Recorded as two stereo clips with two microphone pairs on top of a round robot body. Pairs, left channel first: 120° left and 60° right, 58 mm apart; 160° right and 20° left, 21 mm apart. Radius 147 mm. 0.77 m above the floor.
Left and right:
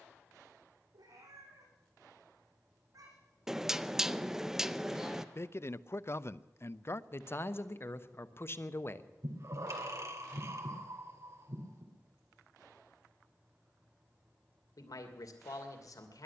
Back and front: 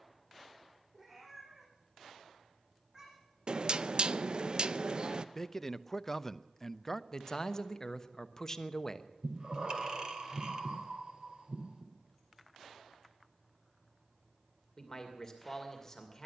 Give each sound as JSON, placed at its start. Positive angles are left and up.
{"t": 0.9, "sound": "a cat meowing", "azimuth_deg": -50, "distance_m": 9.0}
{"t": 3.5, "sound": "knocking", "azimuth_deg": 25, "distance_m": 0.7}
{"t": 5.3, "sound": "a man speaking", "azimuth_deg": 135, "distance_m": 0.8}
{"t": 7.1, "sound": "a man speaking", "azimuth_deg": 145, "distance_m": 1.3}
{"t": 9.2, "sound": "breathing", "azimuth_deg": -25, "distance_m": 2.5}
{"t": 14.8, "sound": "a man speaking", "azimuth_deg": 130, "distance_m": 2.5}